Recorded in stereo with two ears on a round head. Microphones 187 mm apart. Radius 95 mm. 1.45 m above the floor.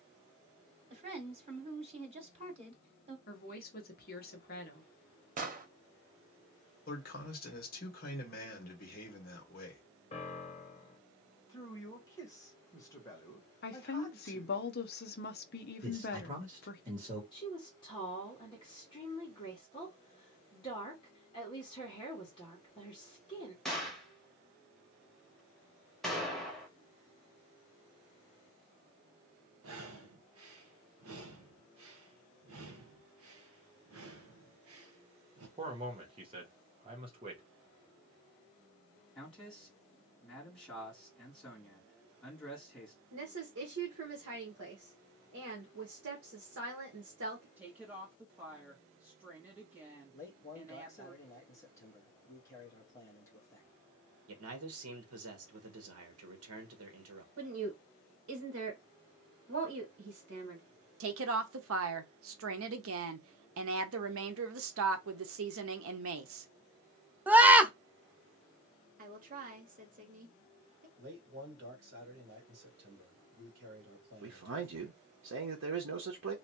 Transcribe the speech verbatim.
The friends from whom she had just parted... Her voice was a pure soprano. Lord Coniston is too kind a man to behave in that way. Through your kiss, Mister Bellew. I, I fancy Baldos's must be even this better. I promised, for... and so... She was tall and extremely graceful, dark, at least her hair was dark, but her skin... For a moment, he said, I must wait. Countess, Madame Chas, and Sonia undressed hastily. Nessus issued from his hiding place, and, with steps as silent and stealthy... Take it off the fire, strain it again... Late one dark Saturday night in September, we carried our plan into effect. Yet neither seemed possessed with a desire to return to their interrupt. Wouldn't you... Isn't there... Won't you... He stammered. Take it off the fire, strain it again, and add the remainder of the stock with the seasoning and mace. Ah! I will try, said Signy. Late one dark Saturday night in September, we carried our plan. We find you saying that there is no such place.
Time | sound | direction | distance
0.9 | a woman speaking | 30° right (ahead or behind) | 0.9 m
3.3 | a woman speaking | 45° left (ahead or behind) | 1.1 m
5.4 | an explosion | 40° right (ahead or behind) | 0.9 m
6.9 | a man speaking | 45° left (ahead or behind) | 1.5 m
10.1 | a piano | 30° left (ahead or behind) | 0.8 m
11.5 | a man speaking | 15° left (ahead or behind) | 1.1 m
13.6 | a woman speaking | 45° left (ahead or behind) | 0.6 m
15.8 | a man speaking | 35° right (ahead or behind) | 2 m
17.3 | a woman speaking | 20° left (ahead or behind) | 1.5 m
23.6 | a gunshot | centre (ahead or behind) | 1.4 m
29.6 | breathing | 65° right (ahead or behind) | 1.1 m
35.6 | a man speaking | 25° right (ahead or behind) | 1.2 m
39.1 | a man speaking | centre (ahead or behind) | 2.5 m
43.1 | a woman speaking | 55° right (ahead or behind) | 1.4 m
47.6 | a woman speaking | 10° right (ahead or behind) | 1.9 m
50.1 | a man speaking | 15° left (ahead or behind) | 1.3 m
54.3 | a man speaking | 70° right (ahead or behind) | 1.2 m
57.4 | a woman speaking | 60° right (ahead or behind) | 1.6 m
61.0 | a woman speaking | 70° right (ahead or behind) | 0.8 m
67.3 | a scream | 10° right (ahead or behind) | 0.6 m
69.0 | a woman speaking | 40° right (ahead or behind) | 1.1 m
71.0 | a man speaking | 50° right (ahead or behind) | 2 m
74.2 | a man speaking | 65° right (ahead or behind) | 0.8 m